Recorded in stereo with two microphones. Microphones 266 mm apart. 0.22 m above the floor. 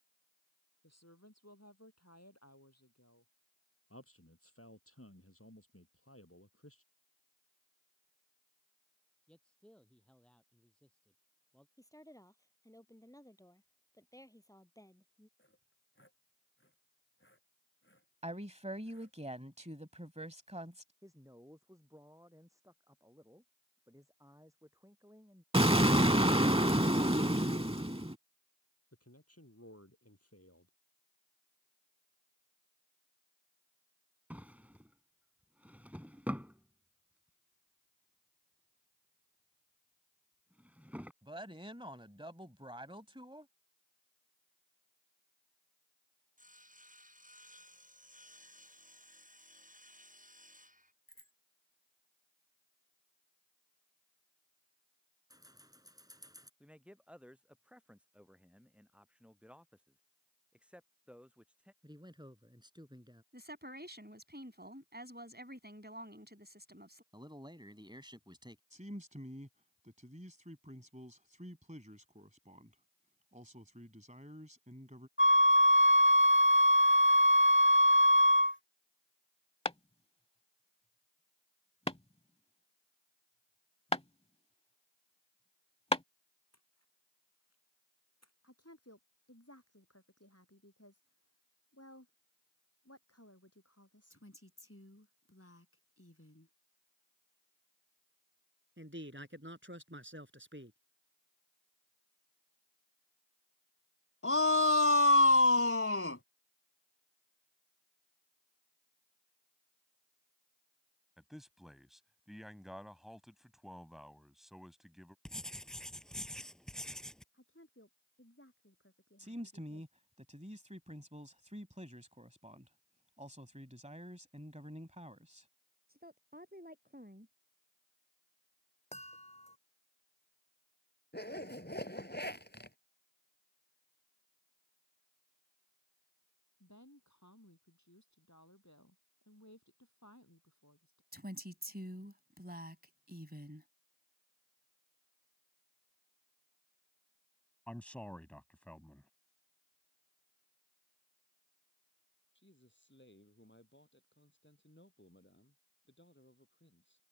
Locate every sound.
0.8 s a woman speaking: 65° left (ahead or behind)
3.9 s a man speaking: 50° left (ahead or behind)
9.3 s a man speaking: 5° left (ahead or behind)
11.8 s a woman speaking: 10° left (ahead or behind)
15.4 s sawing: 45° left (ahead or behind)
18.2 s a woman speaking: 25° right (ahead or behind)
21.0 s a man speaking: 10° right (ahead or behind)
25.5 s an explosion: 20° right (ahead or behind)
28.9 s a man speaking: 60° left (ahead or behind)
34.3 s a drawer: 5° right (ahead or behind)
41.2 s a woman speaking: 20° right (ahead or behind)
46.4 s sawing: 30° right (ahead or behind)
51.1 s a bicycle bell: 50° left (ahead or behind)
55.3 s keys jangling: 15° right (ahead or behind)
56.6 s a man speaking: 5° right (ahead or behind)
61.8 s a man speaking: 15° right (ahead or behind)
63.3 s a woman speaking: 35° right (ahead or behind)
67.1 s a man speaking: 15° right (ahead or behind)
68.7 s a man speaking: 25° right (ahead or behind)
75.2 s a flute: 45° left (ahead or behind)
79.7 s a clap: 20° left (ahead or behind)
86.5 s a splash: 65° left (ahead or behind)
88.4 s a woman speaking: 60° left (ahead or behind)
94.1 s a woman speaking: 55° left (ahead or behind)
98.8 s a man speaking: 45° right (ahead or behind)
104.2 s a shout: 50° left (ahead or behind)
111.2 s a man speaking: centre (ahead or behind)
115.2 s writing: centre (ahead or behind)
117.3 s a woman speaking: 45° left (ahead or behind)
119.2 s a man speaking: 25° right (ahead or behind)
125.9 s a woman speaking: 35° right (ahead or behind)
128.9 s a chime: 25° left (ahead or behind)
131.1 s a zipper: 35° left (ahead or behind)
136.6 s a woman speaking: 80° left
141.1 s a woman speaking: 35° right (ahead or behind)
147.7 s a man speaking: 5° left (ahead or behind)
152.3 s a man speaking: 40° left (ahead or behind)